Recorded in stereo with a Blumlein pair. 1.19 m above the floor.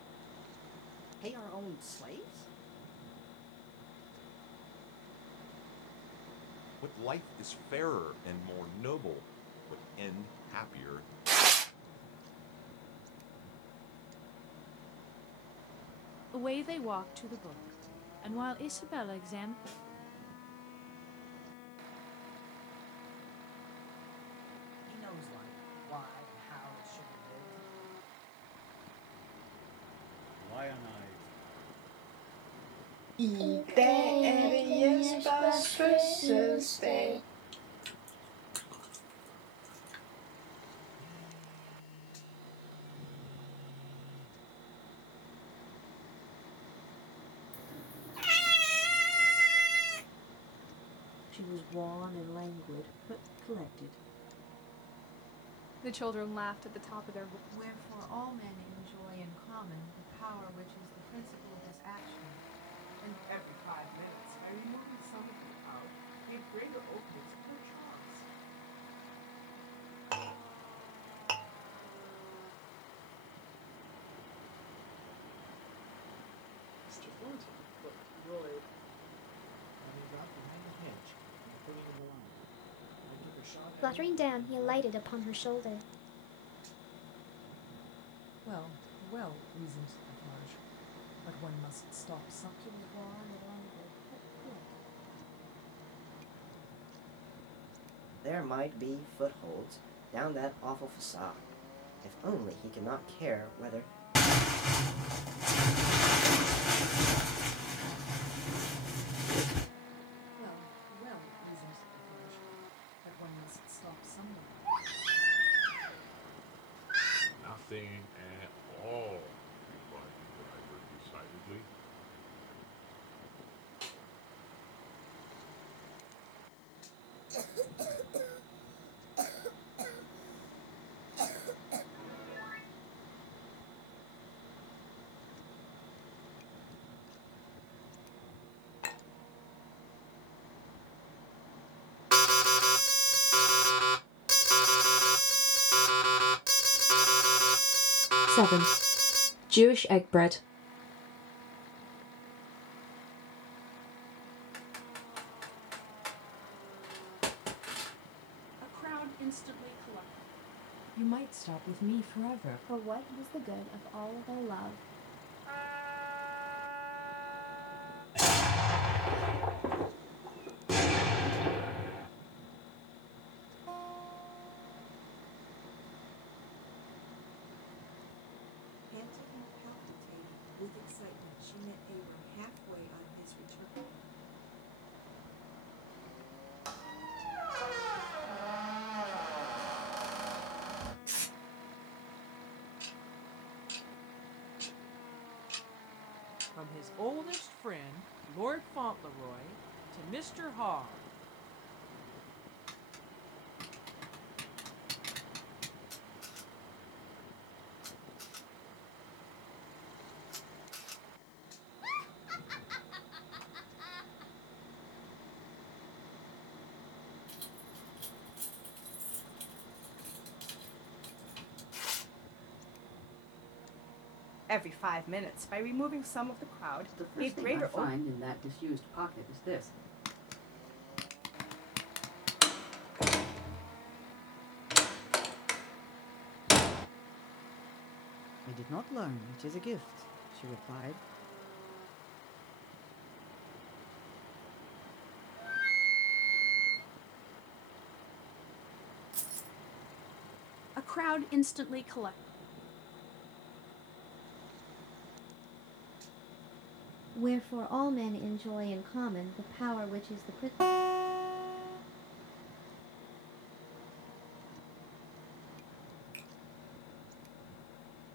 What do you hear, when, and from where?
1.2 s a man speaking: 5° right, 1.1 m
6.8 s a man speaking: 55° left, 0.5 m
11.3 s tearing paper: 30° right, 0.6 m
16.3 s a woman speaking: 10° left, 0.6 m
19.6 s a snare drum: 25° right, 2.5 m
24.9 s a man speaking: 30° right, 3 m
30.4 s a man speaking: 25° right, 1.4 m
33.2 s singing: 40° right, 0.6 m
37.5 s chewing: 25° right, 1.3 m
40.9 s a phone buzzing: 25° right, 2 m
47.5 s a cat meowing: 5° right, 1.8 m
51.3 s a woman speaking: straight ahead, 2.5 m
55.8 s a woman speaking: 5° left, 0.8 m
57.5 s a woman speaking: 35° right, 3 m
63.3 s a woman speaking: 70° right, 1.0 m
70.1 s a clink: 40° right, 1.1 m
76.8 s a woman speaking: 15° right, 2.5 m
79.8 s a man speaking: 55° right, 1.1 m
83.8 s a woman speaking: 50° left, 0.6 m
88.5 s a woman speaking: 35° left, 0.8 m
92.6 s a woman speaking: 5° right, 2.5 m
98.2 s a man speaking: 40° right, 1.2 m
104.2 s tearing paper: straight ahead, 1.8 m
110.4 s a woman speaking: 55° right, 1.7 m
114.7 s a baby crying: 40° right, 1.2 m
117.4 s a man speaking: 10° right, 1.6 m
123.8 s a snare drum: 50° right, 2 m
127.3 s a cough: 60° right, 0.6 m
131.9 s a piano: 30° right, 2 m
138.8 s a clink: 55° left, 0.6 m
142.1 s an alarm: 35° right, 3 m
148.3 s a woman speaking: 20° left, 0.8 m
154.5 s typing on a keyboard: 15° right, 2 m
158.6 s a woman speaking: 55° right, 1.5 m
161.0 s a woman speaking: 55° left, 0.7 m
162.7 s a woman speaking: 20° right, 1.3 m
165.4 s a trumpet: 35° right, 3 m
168.2 s an explosion: 5° right, 2.5 m
173.7 s a guitar: 25° right, 2 m
178.9 s a woman speaking: 60° right, 1.7 m
183.8 s a snare drum: 45° right, 1.4 m
186.7 s a squeak: 30° right, 0.9 m
191.1 s tape being pulled: 65° right, 1.3 m
192.8 s ticking: 60° right, 1.2 m
196.6 s a woman speaking: 25° right, 0.7 m
202.7 s tapping: 40° right, 2 m
205.9 s a camera shutter: 5° right, 2.0 m
211.8 s a giggle: 20° left, 0.7 m
213.4 s crushing: 60° right, 2.0 m
217.3 s keys jangling: 30° right, 3 m
221.7 s tearing paper: 30° left, 0.7 m
224.5 s a woman speaking: 25° right, 1.1 m
226.9 s a man speaking: 35° right, 2.5 m
230.1 s tapping: 35° left, 0.7 m
232.4 s a door slam: straight ahead, 0.7 m
238.5 s a woman speaking: 10° left, 0.6 m
245.4 s a flute: 35° right, 2 m
249.1 s keys jangling: 45° right, 0.9 m
250.8 s a woman speaking: 25° left, 0.6 m
257.1 s a woman speaking: 15° right, 0.7 m
260.6 s a guitar: 30° right, 1.5 m
266.1 s a finger snap: 70° right, 0.7 m